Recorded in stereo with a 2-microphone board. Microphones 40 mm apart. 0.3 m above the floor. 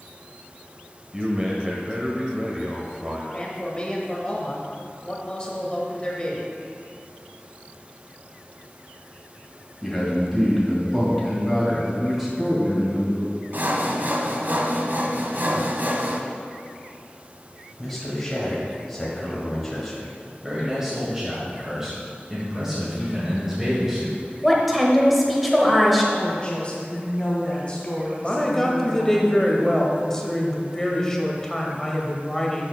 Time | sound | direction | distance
1.1 | a man speaking | 25° right (ahead or behind) | 0.9 m
3.3 | a man speaking | 25° left (ahead or behind) | 0.9 m
9.8 | a man speaking | 5° right (ahead or behind) | 1.9 m
13.5 | sawing | 55° right (ahead or behind) | 0.7 m
17.8 | a man speaking | 10° left (ahead or behind) | 1.3 m
20.4 | a man speaking | 10° right (ahead or behind) | 1.7 m
24.4 | a woman speaking | centre (ahead or behind) | 1.1 m
26.2 | a woman speaking | 30° left (ahead or behind) | 1.8 m
28.2 | a woman speaking | 15° left (ahead or behind) | 1.0 m